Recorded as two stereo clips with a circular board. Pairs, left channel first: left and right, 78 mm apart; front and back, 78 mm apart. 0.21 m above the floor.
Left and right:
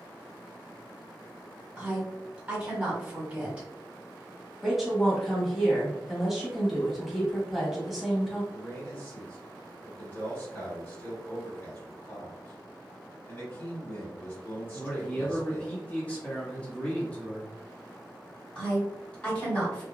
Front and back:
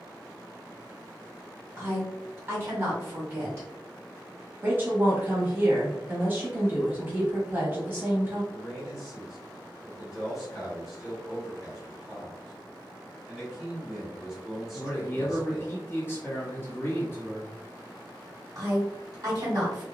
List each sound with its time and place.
1.8 s a woman speaking: 150° right, 1.7 m
4.6 s a woman speaking: 170° right, 1.2 m
8.5 s a man speaking: 100° left, 1.7 m
14.7 s a man speaking: 30° left, 1.4 m
18.6 s a woman speaking: 160° left, 1.8 m